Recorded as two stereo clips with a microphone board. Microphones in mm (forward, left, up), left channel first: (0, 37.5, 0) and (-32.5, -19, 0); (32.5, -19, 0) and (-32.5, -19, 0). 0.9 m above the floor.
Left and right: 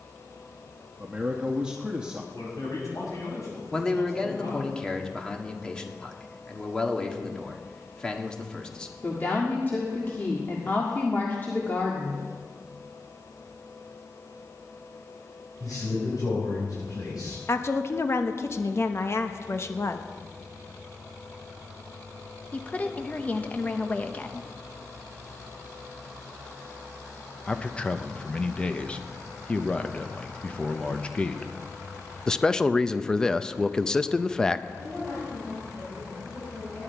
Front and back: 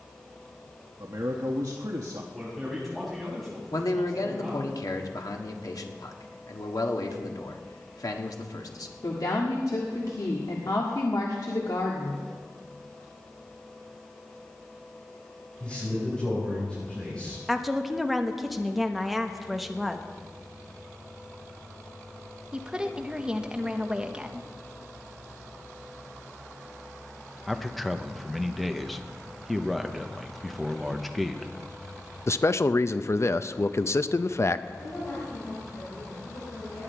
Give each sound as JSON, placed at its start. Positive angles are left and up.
{"t": 1.0, "sound": "a man speaking", "azimuth_deg": 165, "distance_m": 1.1}
{"t": 2.3, "sound": "a man speaking", "azimuth_deg": 90, "distance_m": 8.0}
{"t": 3.7, "sound": "a man speaking", "azimuth_deg": -15, "distance_m": 1.6}
{"t": 9.0, "sound": "a woman speaking", "azimuth_deg": 5, "distance_m": 1.7}
{"t": 15.6, "sound": "a man speaking", "azimuth_deg": 75, "distance_m": 5.0}
{"t": 17.5, "sound": "a woman speaking", "azimuth_deg": 90, "distance_m": 1.1}
{"t": 22.5, "sound": "a woman speaking", "azimuth_deg": 110, "distance_m": 1.0}
{"t": 27.5, "sound": "a man speaking", "azimuth_deg": 90, "distance_m": 0.8}
{"t": 32.3, "sound": "a man speaking", "azimuth_deg": -15, "distance_m": 0.5}
{"t": 34.8, "sound": "a woman speaking", "azimuth_deg": 15, "distance_m": 6.0}